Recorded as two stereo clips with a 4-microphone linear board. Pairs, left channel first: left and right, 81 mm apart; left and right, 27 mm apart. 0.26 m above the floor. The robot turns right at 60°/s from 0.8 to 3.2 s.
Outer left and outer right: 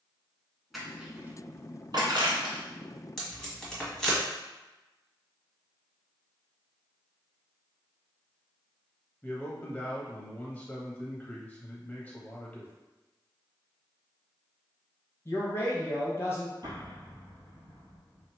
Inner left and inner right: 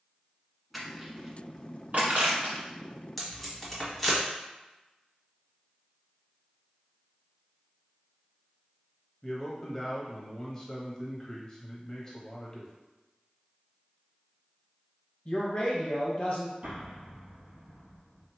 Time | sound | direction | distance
0.7 | crushing | centre (ahead or behind) | 1.3 m
3.2 | tape being pulled | 5° left (ahead or behind) | 1.5 m
9.2 | a man speaking | 20° left (ahead or behind) | 0.9 m
15.2 | a man speaking | 30° left (ahead or behind) | 1.2 m
16.6 | an explosion | 55° right (ahead or behind) | 1.4 m